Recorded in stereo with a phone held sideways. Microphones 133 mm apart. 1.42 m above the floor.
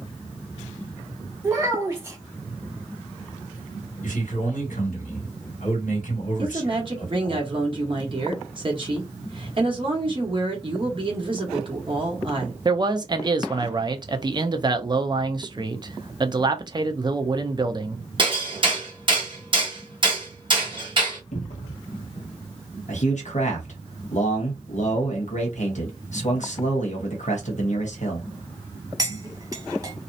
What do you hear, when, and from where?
1.4 s a child speaking: 20° right (ahead or behind), 0.8 m
4.0 s a man speaking: 75° left (ahead or behind), 1.3 m
6.4 s a woman speaking: 40° right (ahead or behind), 1.0 m
12.7 s a man speaking: 35° right (ahead or behind), 0.5 m
18.2 s hammering: 40° right (ahead or behind), 1.1 m
21.3 s a cupboard door: 65° left (ahead or behind), 0.8 m
22.9 s a man speaking: 65° left (ahead or behind), 1.0 m
29.0 s cutlery clinking: 25° right (ahead or behind), 0.6 m